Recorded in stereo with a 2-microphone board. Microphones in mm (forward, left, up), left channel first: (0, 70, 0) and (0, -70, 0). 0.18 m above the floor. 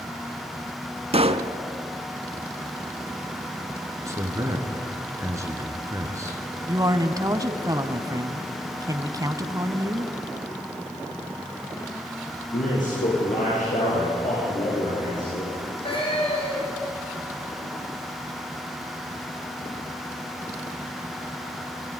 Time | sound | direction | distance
1.1 | a pop | 45° right (ahead or behind) | 0.7 m
4.1 | a man speaking | 20° right (ahead or behind) | 2.5 m
6.7 | a woman speaking | 25° right (ahead or behind) | 1.1 m
12.5 | a man speaking | 65° left (ahead or behind) | 5.5 m
15.5 | a cat meowing | 40° left (ahead or behind) | 5 m